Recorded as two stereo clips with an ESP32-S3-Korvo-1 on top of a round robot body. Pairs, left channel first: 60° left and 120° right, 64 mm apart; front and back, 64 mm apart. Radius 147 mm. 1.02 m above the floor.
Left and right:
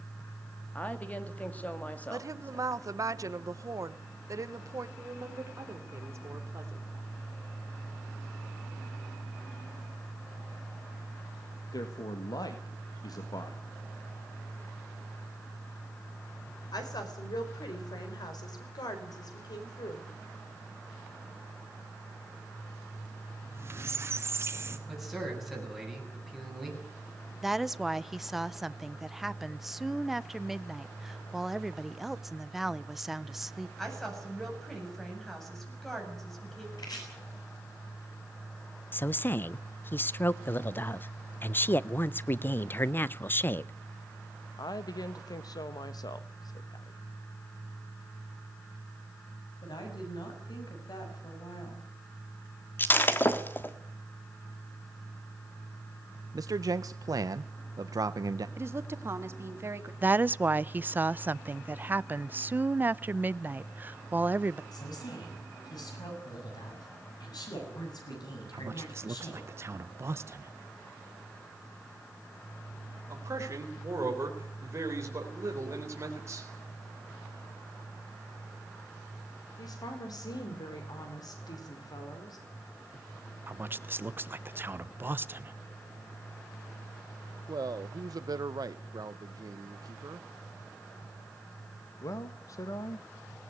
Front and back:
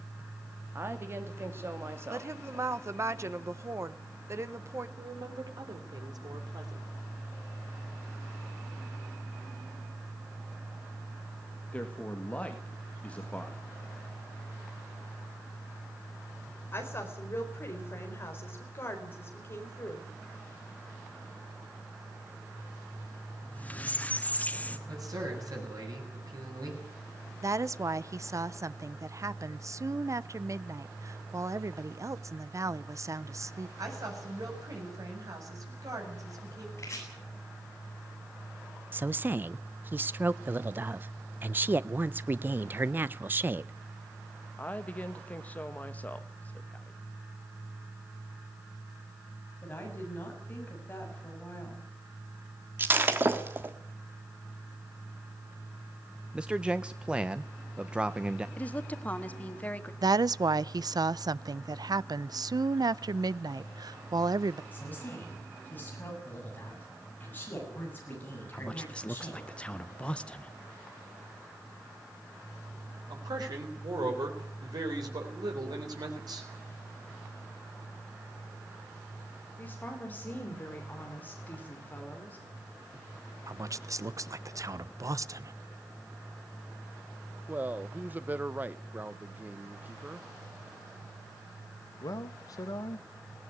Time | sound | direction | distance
0.8 | a woman speaking | 125° left | 2.5 m
2.1 | a woman speaking | 140° right | 1.5 m
5.0 | a woman speaking | 165° right | 4 m
11.7 | a man speaking | 70° left | 2.0 m
16.7 | a woman speaking | 55° left | 4.5 m
23.4 | a squeak | 70° right | 1.5 m
24.9 | a man speaking | 150° left | 9.5 m
27.4 | a woman speaking | 155° left | 0.8 m
33.8 | a woman speaking | 145° left | 8.5 m
36.8 | chopping | 45° left | 9 m
38.9 | a woman speaking | 120° left | 0.5 m
44.6 | a woman speaking | 70° left | 1.3 m
49.6 | a woman speaking | 65° left | 6.5 m
52.8 | breaking glass | 120° left | 1.4 m
56.3 | a man speaking | 105° right | 0.8 m
58.6 | a woman speaking | 70° right | 1.7 m
60.0 | a woman speaking | straight behind | 0.7 m
64.7 | a woman speaking | 65° left | 8 m
68.5 | a man speaking | 75° right | 0.8 m
73.1 | a man speaking | 165° right | 3.5 m
79.6 | a woman speaking | 65° left | 5 m
83.5 | a man speaking | 170° right | 1.3 m
87.5 | a man speaking | 120° right | 1.0 m
92.0 | a man speaking | 30° left | 1.2 m